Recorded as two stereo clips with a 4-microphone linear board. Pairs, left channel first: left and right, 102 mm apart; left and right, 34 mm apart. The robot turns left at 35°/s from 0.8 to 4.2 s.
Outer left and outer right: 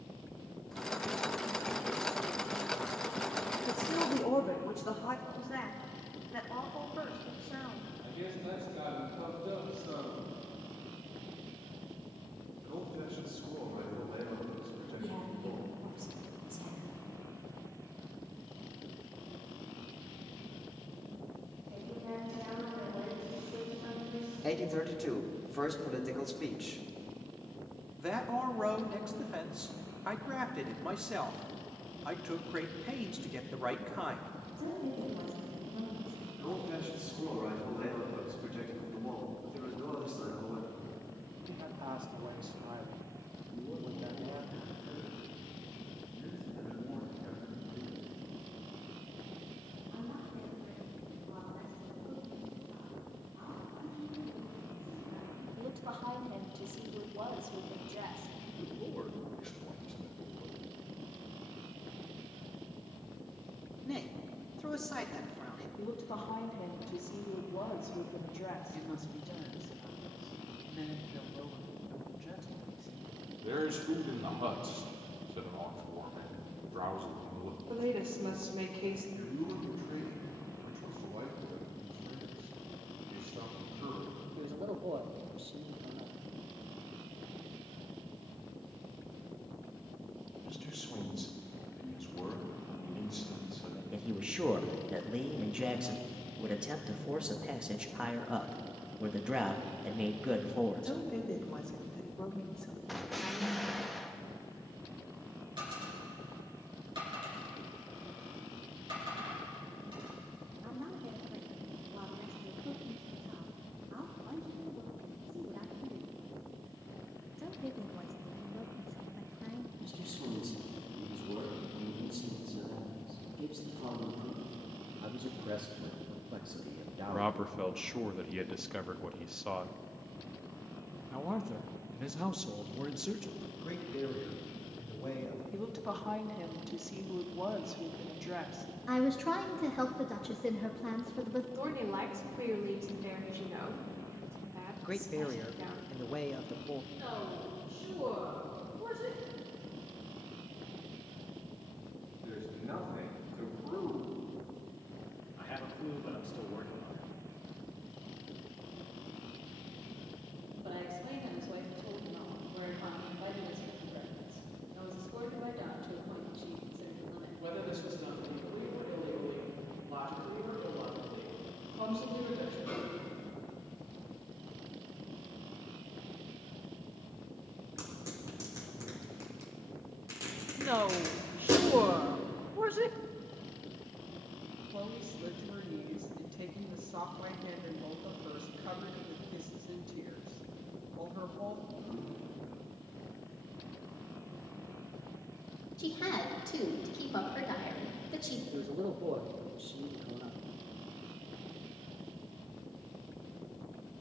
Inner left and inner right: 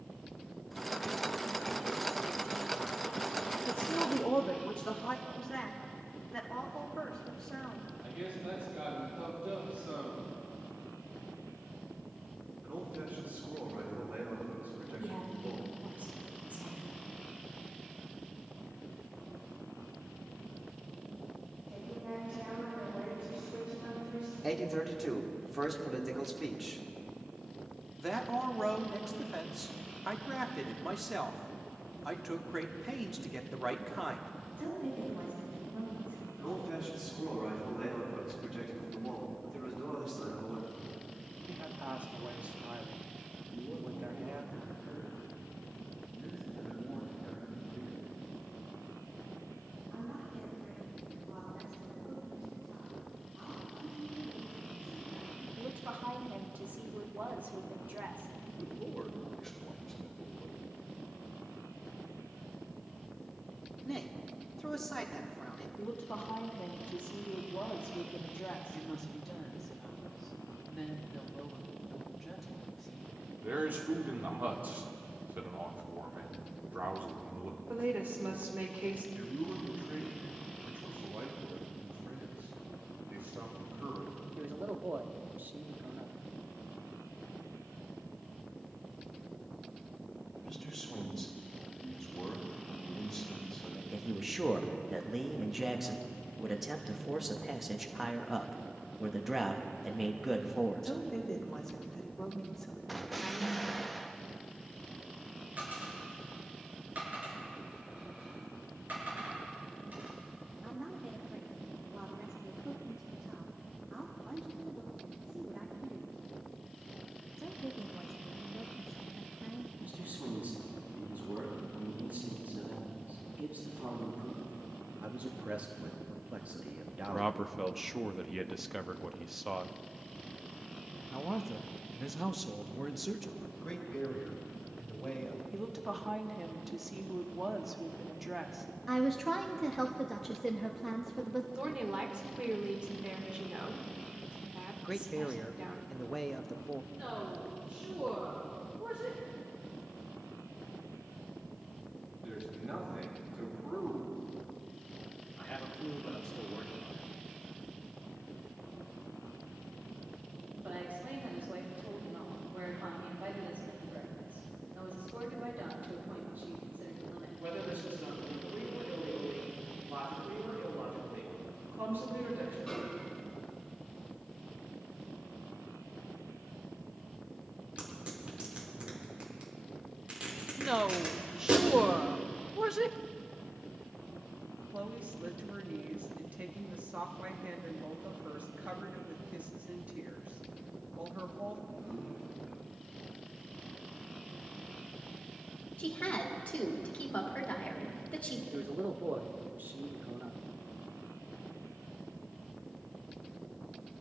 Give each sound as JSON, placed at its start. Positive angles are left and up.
{"t": 3.7, "sound": "a woman speaking", "side_deg": 40, "distance_m": 0.9}
{"t": 5.2, "sound": "a woman speaking", "side_deg": 10, "distance_m": 1.6}
{"t": 8.0, "sound": "a man speaking", "side_deg": -55, "distance_m": 4.5}
{"t": 12.6, "sound": "a man speaking", "side_deg": -70, "distance_m": 7.0}
{"t": 15.0, "sound": "a woman speaking", "side_deg": -65, "distance_m": 5.0}
{"t": 21.7, "sound": "a woman speaking", "side_deg": -35, "distance_m": 5.5}
{"t": 24.4, "sound": "a man speaking", "side_deg": 0, "distance_m": 1.6}
{"t": 28.0, "sound": "a man speaking", "side_deg": -10, "distance_m": 1.3}
{"t": 34.6, "sound": "a woman speaking", "side_deg": -80, "distance_m": 6.5}
{"t": 36.4, "sound": "a man speaking", "side_deg": -15, "distance_m": 7.0}
{"t": 41.5, "sound": "a man speaking", "side_deg": -50, "distance_m": 1.1}
{"t": 43.5, "sound": "a man speaking", "side_deg": 0, "distance_m": 5.0}
{"t": 49.9, "sound": "a woman speaking", "side_deg": -40, "distance_m": 7.0}
{"t": 55.6, "sound": "a woman speaking", "side_deg": -60, "distance_m": 1.5}
{"t": 58.5, "sound": "a man speaking", "side_deg": 10, "distance_m": 2.5}
{"t": 63.9, "sound": "a man speaking", "side_deg": 5, "distance_m": 1.6}
{"t": 65.8, "sound": "a woman speaking", "side_deg": 60, "distance_m": 1.4}
{"t": 68.7, "sound": "a woman speaking", "side_deg": -5, "distance_m": 1.4}
{"t": 73.4, "sound": "a man speaking", "side_deg": -65, "distance_m": 1.8}
{"t": 77.7, "sound": "a woman speaking", "side_deg": -65, "distance_m": 2.5}
{"t": 79.1, "sound": "a man speaking", "side_deg": -70, "distance_m": 3.0}
{"t": 84.4, "sound": "a man speaking", "side_deg": -70, "distance_m": 1.1}
{"t": 90.4, "sound": "a man speaking", "side_deg": 0, "distance_m": 3.0}
{"t": 93.9, "sound": "a man speaking", "side_deg": -10, "distance_m": 1.2}
{"t": 100.8, "sound": "a woman speaking", "side_deg": 10, "distance_m": 2.0}
{"t": 102.9, "sound": "an explosion", "side_deg": 0, "distance_m": 0.9}
{"t": 105.6, "sound": "a dropped coin", "side_deg": -50, "distance_m": 5.5}
{"t": 110.6, "sound": "a woman speaking", "side_deg": -35, "distance_m": 1.3}
{"t": 117.4, "sound": "a woman speaking", "side_deg": 0, "distance_m": 0.8}
{"t": 119.8, "sound": "a man speaking", "side_deg": -70, "distance_m": 5.5}
{"t": 125.0, "sound": "a man speaking", "side_deg": -50, "distance_m": 0.8}
{"t": 127.1, "sound": "a man speaking", "side_deg": -5, "distance_m": 0.6}
{"t": 131.1, "sound": "a man speaking", "side_deg": -5, "distance_m": 0.7}
{"t": 133.6, "sound": "a man speaking", "side_deg": 30, "distance_m": 3.0}
{"t": 135.5, "sound": "a woman speaking", "side_deg": -5, "distance_m": 0.9}
{"t": 138.9, "sound": "a woman speaking", "side_deg": 0, "distance_m": 0.7}
{"t": 141.6, "sound": "a woman speaking", "side_deg": -30, "distance_m": 1.9}
{"t": 144.8, "sound": "a man speaking", "side_deg": 5, "distance_m": 0.6}
{"t": 146.9, "sound": "a woman speaking", "side_deg": -30, "distance_m": 1.8}
{"t": 152.2, "sound": "a man speaking", "side_deg": -30, "distance_m": 5.0}
{"t": 155.4, "sound": "a man speaking", "side_deg": 15, "distance_m": 1.7}
{"t": 160.6, "sound": "a woman speaking", "side_deg": -70, "distance_m": 4.5}
{"t": 167.4, "sound": "a woman speaking", "side_deg": -80, "distance_m": 6.5}
{"t": 172.7, "sound": "a snare drum", "side_deg": 20, "distance_m": 4.5}
{"t": 177.8, "sound": "tearing paper", "side_deg": -35, "distance_m": 2.5}
{"t": 180.6, "sound": "a woman speaking", "side_deg": -20, "distance_m": 0.5}
{"t": 184.7, "sound": "a woman speaking", "side_deg": -50, "distance_m": 1.3}
{"t": 191.7, "sound": "a drawer", "side_deg": -35, "distance_m": 6.0}
{"t": 195.8, "sound": "a woman speaking", "side_deg": 40, "distance_m": 2.0}
{"t": 198.5, "sound": "a man speaking", "side_deg": -70, "distance_m": 1.4}